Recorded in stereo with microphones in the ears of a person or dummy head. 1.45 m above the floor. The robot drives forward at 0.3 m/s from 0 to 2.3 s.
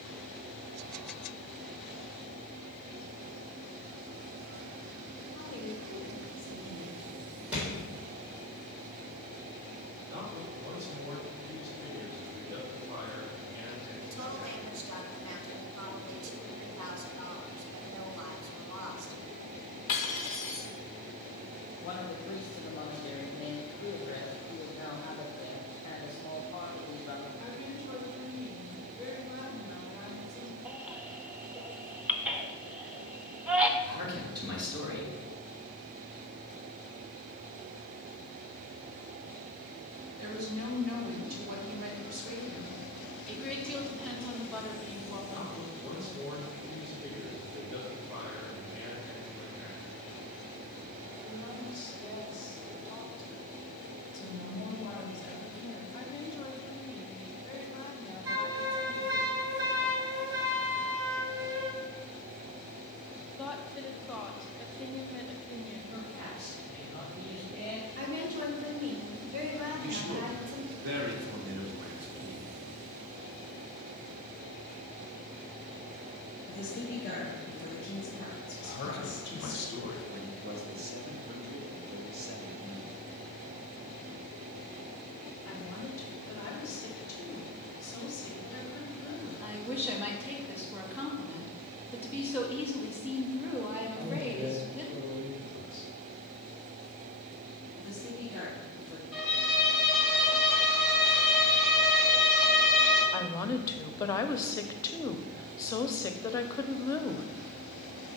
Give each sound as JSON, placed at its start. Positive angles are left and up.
{"t": 5.3, "sound": "a woman speaking", "side_deg": 30, "distance_m": 2.0}
{"t": 7.5, "sound": "a thud", "side_deg": -10, "distance_m": 2.5}
{"t": 10.1, "sound": "a man speaking", "side_deg": -20, "distance_m": 3.0}
{"t": 14.0, "sound": "a woman speaking", "side_deg": -75, "distance_m": 1.1}
{"t": 19.9, "sound": "cutlery clinking", "side_deg": 20, "distance_m": 0.5}
{"t": 21.8, "sound": "a man speaking", "side_deg": 40, "distance_m": 1.0}
{"t": 27.4, "sound": "a woman speaking", "side_deg": -40, "distance_m": 3.0}
{"t": 30.6, "sound": "a baby crying", "side_deg": -5, "distance_m": 0.5}
{"t": 33.8, "sound": "a man speaking", "side_deg": -25, "distance_m": 2.0}
{"t": 40.2, "sound": "a woman speaking", "side_deg": -50, "distance_m": 2.0}
{"t": 43.3, "sound": "a woman speaking", "side_deg": 5, "distance_m": 1.6}
{"t": 45.3, "sound": "a man speaking", "side_deg": -5, "distance_m": 1.6}
{"t": 51.2, "sound": "a woman speaking", "side_deg": 15, "distance_m": 2.0}
{"t": 54.1, "sound": "a woman speaking", "side_deg": 55, "distance_m": 2.5}
{"t": 55.9, "sound": "a woman speaking", "side_deg": 25, "distance_m": 1.0}
{"t": 58.2, "sound": "a flute", "side_deg": -55, "distance_m": 1.2}
{"t": 63.4, "sound": "a woman speaking", "side_deg": 0, "distance_m": 0.8}
{"t": 65.9, "sound": "a man speaking", "side_deg": -50, "distance_m": 1.5}
{"t": 68.0, "sound": "a woman speaking", "side_deg": -45, "distance_m": 1.5}
{"t": 69.7, "sound": "a man speaking", "side_deg": -55, "distance_m": 1.0}
{"t": 76.5, "sound": "a woman speaking", "side_deg": 40, "distance_m": 1.8}
{"t": 78.6, "sound": "a man speaking", "side_deg": 55, "distance_m": 1.1}
{"t": 80.1, "sound": "a man speaking", "side_deg": -50, "distance_m": 1.0}
{"t": 85.5, "sound": "a woman speaking", "side_deg": 10, "distance_m": 1.8}
{"t": 89.4, "sound": "a woman speaking", "side_deg": -10, "distance_m": 1.3}
{"t": 94.0, "sound": "a man speaking", "side_deg": 45, "distance_m": 2.0}
{"t": 97.8, "sound": "a woman speaking", "side_deg": -25, "distance_m": 2.0}
{"t": 99.1, "sound": "a violin", "side_deg": 0, "distance_m": 1.6}
{"t": 103.1, "sound": "a woman speaking", "side_deg": 20, "distance_m": 0.5}